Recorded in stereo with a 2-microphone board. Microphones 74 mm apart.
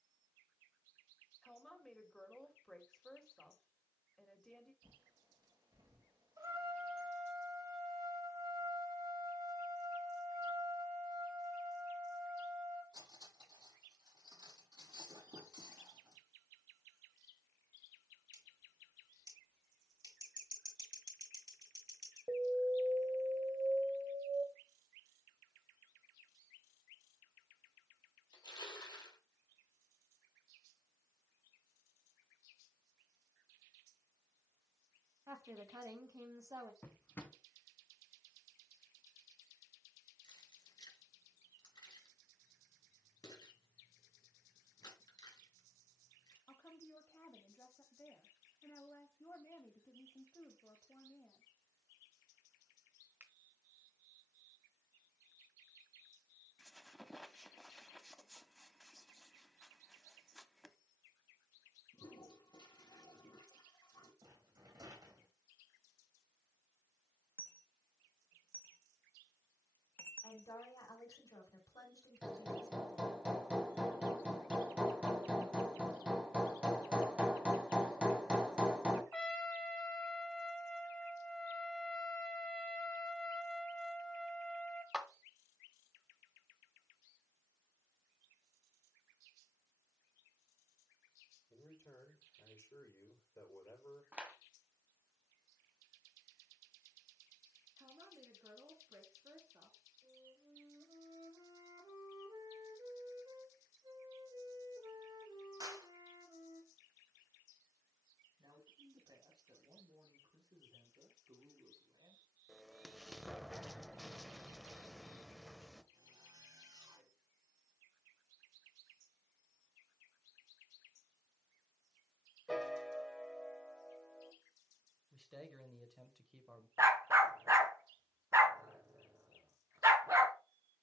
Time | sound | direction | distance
1.4 | a woman speaking | 10° left (ahead or behind) | 1.5 m
4.8 | a bird | 70° right (ahead or behind) | 3.5 m
6.4 | a trumpet | 60° right (ahead or behind) | 3 m
12.9 | cutlery clinking | 70° right (ahead or behind) | 6 m
18.3 | scissors | 70° right (ahead or behind) | 6.5 m
22.3 | an alarm | 35° right (ahead or behind) | 0.9 m
28.3 | crushing | 85° left | 1.3 m
35.3 | a woman speaking | 50° right (ahead or behind) | 1.7 m
36.8 | a drawer | 20° left (ahead or behind) | 1.1 m
40.2 | keys jangling | 75° left (ahead or behind) | 3 m
46.5 | a woman speaking | 40° left (ahead or behind) | 1.1 m
53.2 | a finger snap | 25° right (ahead or behind) | 0.9 m
56.6 | a squeak | centre (ahead or behind) | 0.7 m
61.9 | a toilet flushing | 80° left | 3.5 m
64.2 | a rattle | 65° right (ahead or behind) | 2.5 m
67.4 | a dropped coin | 30° left (ahead or behind) | 0.6 m
70.2 | a woman speaking | 65° left (ahead or behind) | 4.5 m
72.2 | hammering | 15° right (ahead or behind) | 2 m
79.1 | a trumpet | 15° left (ahead or behind) | 1.2 m
84.9 | a clap | 10° right (ahead or behind) | 1.1 m
91.5 | a man speaking | 45° left (ahead or behind) | 5 m
94.1 | a clap | 20° right (ahead or behind) | 1.3 m
97.8 | a woman speaking | 50° right (ahead or behind) | 4 m
100.0 | a flute | 80° right | 6.5 m
105.6 | a clap | 80° right | 4.5 m
108.4 | a man speaking | 75° right (ahead or behind) | 6 m
112.5 | an explosion | 5° right (ahead or behind) | 0.6 m
115.9 | a zipper | 75° right (ahead or behind) | 6 m
122.5 | a piano | 5° right (ahead or behind) | 0.7 m
125.1 | a man speaking | 5° right (ahead or behind) | 1.1 m
126.8 | a dog barking | 40° right (ahead or behind) | 1.1 m